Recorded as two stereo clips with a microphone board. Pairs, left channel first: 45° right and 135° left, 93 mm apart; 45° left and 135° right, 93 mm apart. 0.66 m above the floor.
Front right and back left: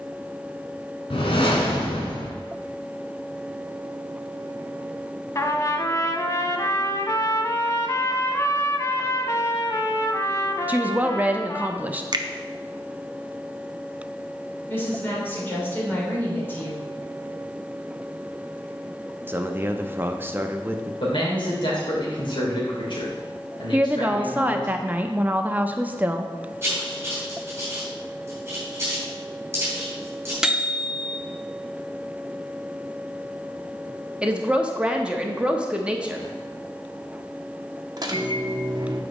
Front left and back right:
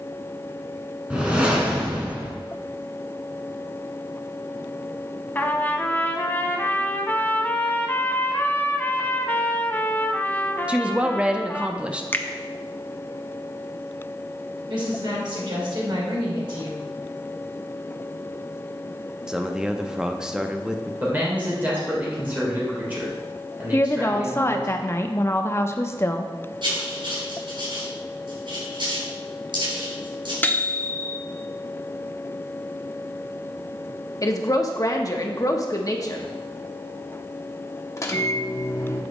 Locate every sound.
1.1 s a whoosh: 55° right, 1.6 m
5.3 s a trumpet: 15° right, 0.6 m
10.7 s a woman speaking: 170° left, 0.5 m
12.1 s a finger snap: 110° left, 0.5 m
14.7 s a woman speaking: 110° right, 3 m
19.3 s a man speaking: 155° left, 0.6 m
21.0 s a man speaking: 65° right, 3 m
23.7 s a woman speaking: 75° left, 0.5 m
26.6 s writing: 160° right, 3 m
30.4 s a microwave: 65° left, 0.7 m
34.2 s a woman speaking: 60° left, 0.8 m
38.0 s a microwave: 95° left, 0.8 m